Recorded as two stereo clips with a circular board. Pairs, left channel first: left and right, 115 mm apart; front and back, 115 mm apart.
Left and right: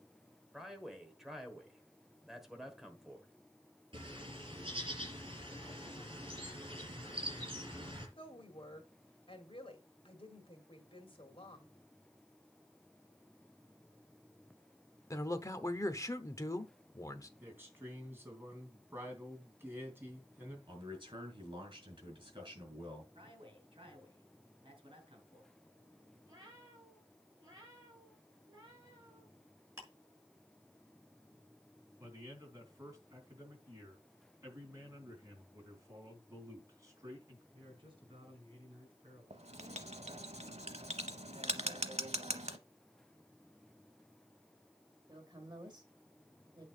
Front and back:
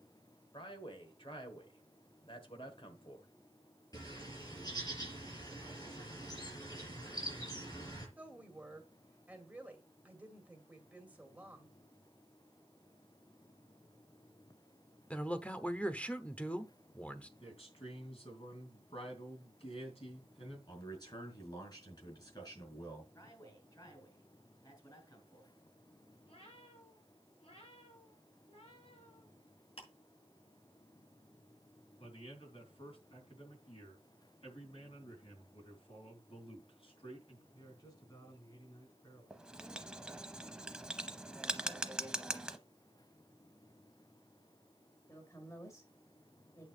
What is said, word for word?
Pry away, try away. That's what I've come for. So we were, and really, I didn't think we'd been so long. Better look out where you're shooting to, warns the extremes of unbridled gaiety in it. On the return, he launched into a discussion of Will. Try away, try away. That's what I've come for. By the end of that first academic year, every man under him would have followed the lute straight into the air, just about on the eighty-ninth parallel. It'll come, Lois.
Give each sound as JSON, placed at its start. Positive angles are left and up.
{"t": 0.5, "sound": "a man speaking", "azimuth_deg": -5, "distance_m": 1.7}
{"t": 3.9, "sound": "a bird", "azimuth_deg": -50, "distance_m": 4.5}
{"t": 8.2, "sound": "a woman speaking", "azimuth_deg": 105, "distance_m": 2.0}
{"t": 15.1, "sound": "a man speaking", "azimuth_deg": 65, "distance_m": 0.9}
{"t": 17.4, "sound": "a man speaking", "azimuth_deg": -20, "distance_m": 3.0}
{"t": 20.7, "sound": "a man speaking", "azimuth_deg": -50, "distance_m": 4.5}
{"t": 23.1, "sound": "a man speaking", "azimuth_deg": -55, "distance_m": 3.5}
{"t": 26.2, "sound": "a cat meowing", "azimuth_deg": -35, "distance_m": 4.5}
{"t": 29.8, "sound": "ticking", "azimuth_deg": -25, "distance_m": 5.0}
{"t": 32.0, "sound": "a man speaking", "azimuth_deg": -30, "distance_m": 3.5}
{"t": 37.5, "sound": "a man speaking", "azimuth_deg": -50, "distance_m": 4.0}
{"t": 39.3, "sound": "writing", "azimuth_deg": -95, "distance_m": 0.7}
{"t": 45.1, "sound": "a woman speaking", "azimuth_deg": -55, "distance_m": 1.9}